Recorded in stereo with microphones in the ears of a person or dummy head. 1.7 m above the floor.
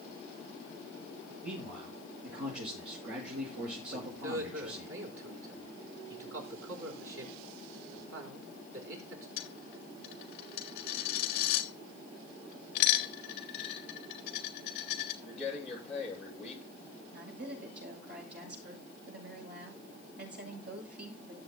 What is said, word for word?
Meanwhile, the consciousness gradually forced itself upon Richard Saint. He took off the cover of the ship and found that it had... You're getting your pay every week. Not a bit of it, Joe, cried Jasper with a merry laugh, and setting both feet with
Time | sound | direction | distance
1.4 | a man speaking | 65° right (ahead or behind) | 5.5 m
3.9 | a man speaking | 85° right | 4 m
9.4 | a dropped coin | 50° left (ahead or behind) | 2 m
15.2 | a man speaking | 5° right (ahead or behind) | 6 m
17.1 | a woman speaking | 70° right (ahead or behind) | 6.5 m